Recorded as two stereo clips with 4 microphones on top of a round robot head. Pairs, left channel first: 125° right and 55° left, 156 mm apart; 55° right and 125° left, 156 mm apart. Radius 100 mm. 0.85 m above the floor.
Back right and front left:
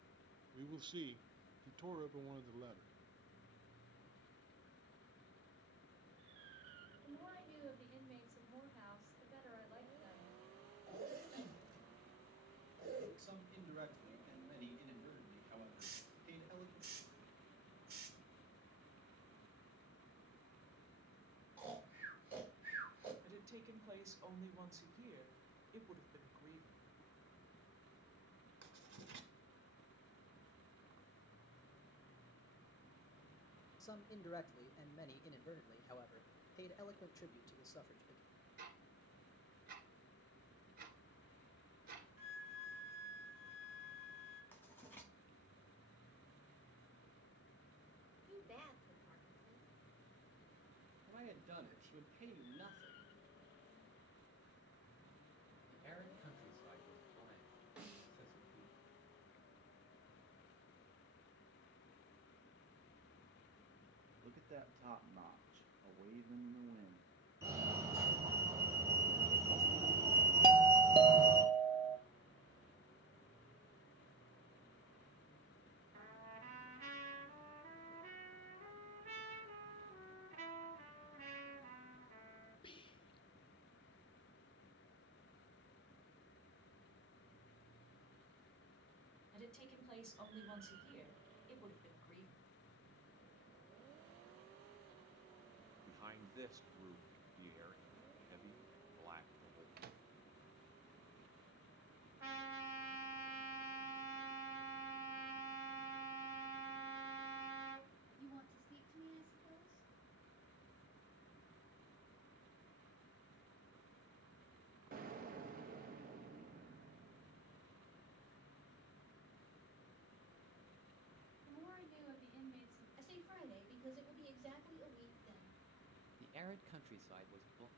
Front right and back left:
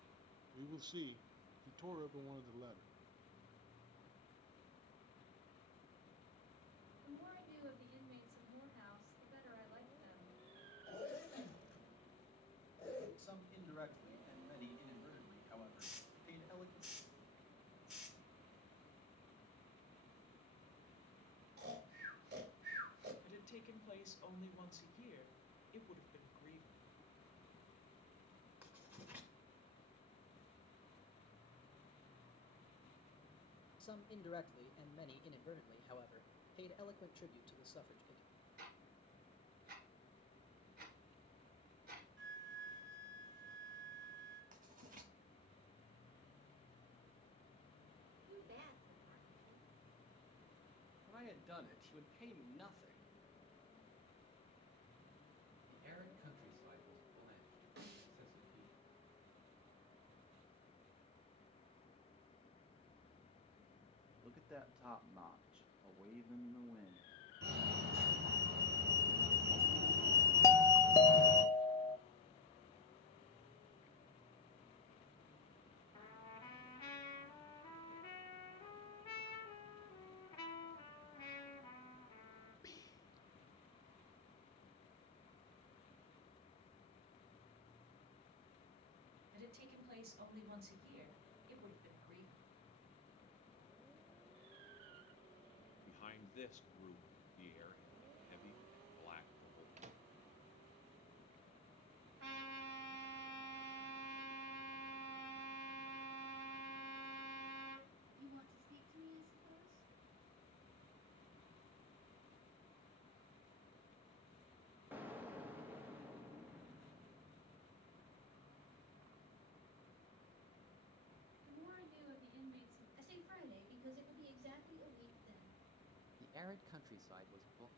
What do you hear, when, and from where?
0.5 s a man speaking: 85° left, 0.6 m
7.0 s a woman speaking: 145° left, 4 m
10.9 s a zipper: 20° left, 2.5 m
13.2 s a man speaking: 20° left, 2.5 m
15.8 s a hiss: 40° left, 2 m
21.6 s snoring: 135° left, 3.5 m
23.2 s a woman speaking: 15° right, 1.5 m
28.6 s writing: 45° left, 2 m
33.8 s a man speaking: 75° right, 0.7 m
38.6 s ticking: 95° left, 2 m
42.2 s a flute: 130° left, 3.5 m
44.5 s writing: 155° left, 2 m
48.3 s a woman speaking: 140° left, 3 m
51.1 s a man speaking: 35° left, 1.2 m
55.7 s a man speaking: 155° left, 5 m
57.8 s a snare drum: 140° left, 2.5 m
64.2 s a man speaking: 40° left, 0.8 m
67.4 s a fire alarm: 125° left, 4.5 m
70.4 s a doorbell: 10° left, 1.2 m
75.9 s a trumpet: 10° left, 3 m
82.6 s whispering: 105° right, 0.6 m
89.3 s a woman speaking: 150° left, 4 m
95.9 s a man speaking: 15° right, 0.8 m
99.8 s a microwave: 80° left, 0.6 m
102.2 s a trumpet: 130° left, 3.5 m
108.1 s a woman speaking: 155° left, 5 m
114.9 s an explosion: 50° left, 1.1 m
121.5 s a woman speaking: 140° left, 5 m
123.0 s a woman speaking: 145° left, 4 m
126.2 s a man speaking: 70° left, 0.5 m